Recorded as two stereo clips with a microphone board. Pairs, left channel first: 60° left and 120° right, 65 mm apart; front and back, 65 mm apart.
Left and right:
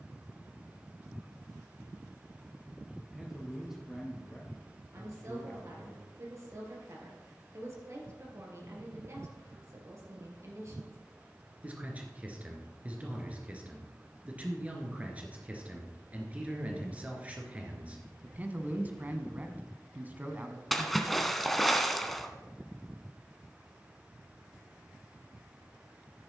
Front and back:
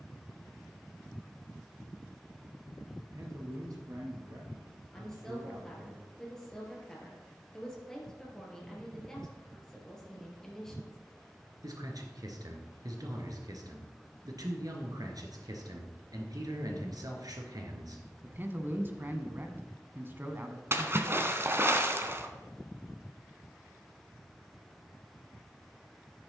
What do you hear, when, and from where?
3.0 s a man speaking: 155° left, 3 m
4.9 s a woman speaking: 85° right, 4 m
11.6 s a man speaking: 175° left, 2.5 m
18.2 s a man speaking: 160° right, 1.2 m
20.7 s a splash: 145° left, 1.1 m